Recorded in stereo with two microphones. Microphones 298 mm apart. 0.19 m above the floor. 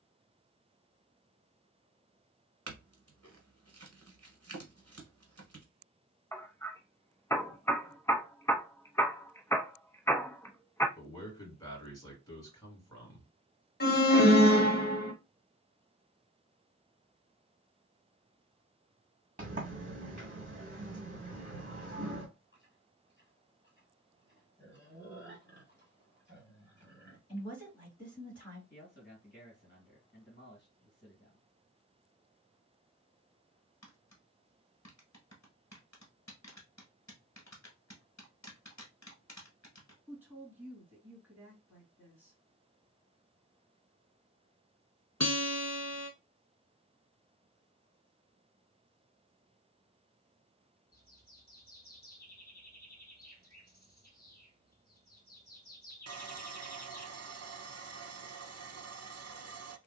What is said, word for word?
But where could batteries like those come from? And was it like this in the time? He also got the garrison under and demolished the citadel. Who told you that you could act like this?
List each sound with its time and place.
2.7 s a clink: 50° right (ahead or behind), 1.1 m
6.3 s hammering: 10° left (ahead or behind), 0.8 m
11.0 s a man speaking: 10° left (ahead or behind), 2.5 m
13.8 s an alarm: 30° left (ahead or behind), 0.8 m
19.4 s a sliding door: 30° right (ahead or behind), 1.5 m
22.5 s chewing: 35° left (ahead or behind), 2 m
27.3 s a woman speaking: 15° left (ahead or behind), 2 m
28.7 s a man speaking: 40° left (ahead or behind), 1.6 m
33.8 s tapping: 65° left (ahead or behind), 1.3 m
40.1 s a woman speaking: 5° right (ahead or behind), 2.5 m
45.2 s a guitar: 60° left (ahead or behind), 0.7 m
50.9 s a bird: 30° left (ahead or behind), 1.8 m
56.1 s sawing: 55° right (ahead or behind), 0.5 m